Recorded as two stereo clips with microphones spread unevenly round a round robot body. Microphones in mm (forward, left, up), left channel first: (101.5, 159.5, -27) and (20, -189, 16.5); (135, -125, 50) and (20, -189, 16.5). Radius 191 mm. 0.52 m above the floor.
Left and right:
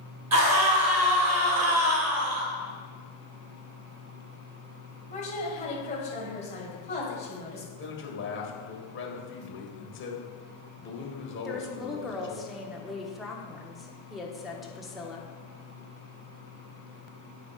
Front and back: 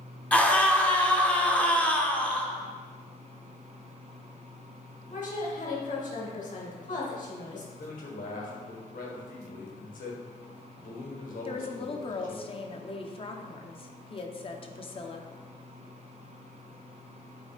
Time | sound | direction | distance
0.3 | a scream | 60° right | 1.5 m
5.1 | a woman speaking | 10° left | 2.5 m
7.8 | a man speaking | 25° left | 1.8 m
11.4 | a woman speaking | 5° right | 0.9 m